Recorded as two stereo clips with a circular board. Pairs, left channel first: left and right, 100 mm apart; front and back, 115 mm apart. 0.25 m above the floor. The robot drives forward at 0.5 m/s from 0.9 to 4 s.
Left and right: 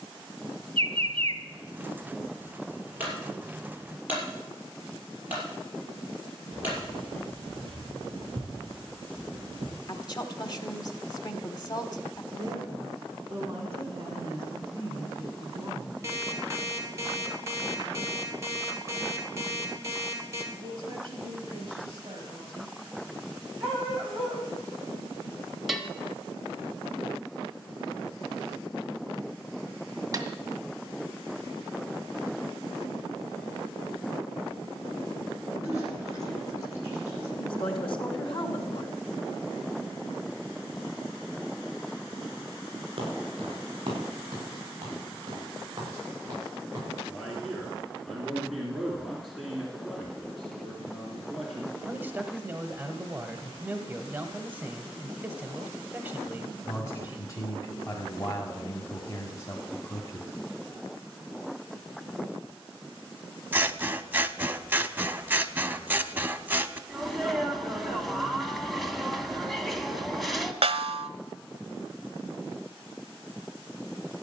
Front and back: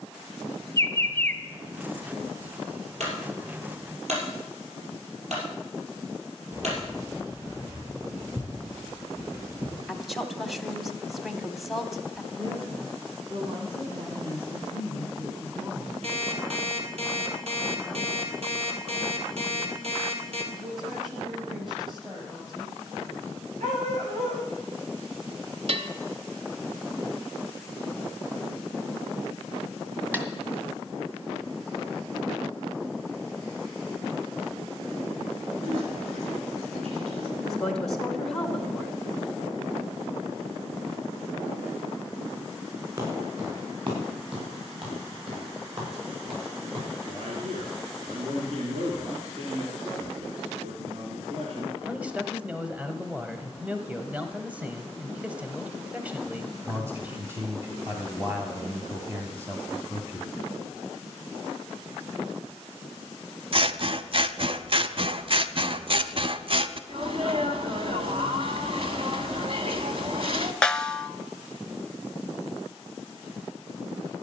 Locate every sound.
0.8 s a bird: 65° right, 1.2 m; by 1.4 s 75° right, 1.1 m
3.0 s a clunk: 160° right, 5.5 m; by 6.8 s 165° right, 6 m
6.5 s keys jangling: 115° right, 4.5 m
9.9 s a woman speaking: 90° left, 1.3 m
12.3 s a woman speaking: 145° right, 1.8 m
16.0 s an alarm clock: 150° right, 3 m
20.5 s a woman speaking: 135° right, 5 m
23.6 s a dog barking: 175° right, 6.5 m
25.7 s a bell: 175° right, 1.3 m
30.1 s a snare drum: 115° right, 1.8 m
35.6 s a toilet flushing: 155° right, 9.5 m
37.4 s a woman speaking: 85° left, 2.5 m
43.0 s footsteps: 125° right, 8 m; by 46.9 s 150° right, 11 m
47.0 s a man speaking: straight behind, 2.5 m
51.8 s a man speaking: 125° right, 1.1 m
56.6 s a man speaking: 125° left, 2.0 m
63.5 s scissors: 155° right, 0.6 m
66.9 s a sneeze: straight behind, 1.5 m
70.6 s a snare drum: 80° right, 0.6 m